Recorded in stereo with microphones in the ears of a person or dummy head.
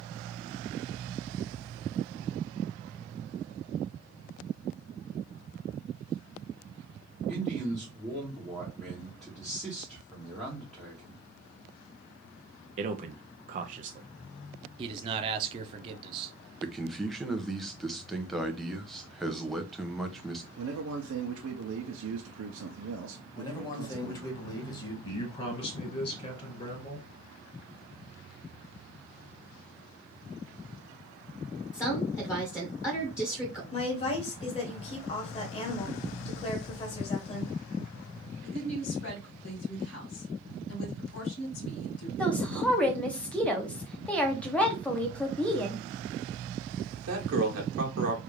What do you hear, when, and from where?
7.3 s a man speaking: centre (ahead or behind), 0.9 m
12.8 s a man speaking: 40° right (ahead or behind), 0.6 m
14.8 s a man speaking: 25° right (ahead or behind), 0.6 m
16.6 s a man speaking: 5° right (ahead or behind), 0.5 m
20.6 s a man speaking: 75° right (ahead or behind), 0.7 m
23.4 s a man speaking: 25° left (ahead or behind), 1.3 m
25.0 s a man speaking: 40° left (ahead or behind), 1.9 m
31.7 s a woman speaking: 20° left (ahead or behind), 0.9 m
33.7 s a woman speaking: 40° left (ahead or behind), 1.4 m
38.4 s a woman speaking: 80° left, 1.8 m
42.2 s a woman speaking: 5° left (ahead or behind), 0.8 m
47.0 s a man speaking: 75° right (ahead or behind), 1.1 m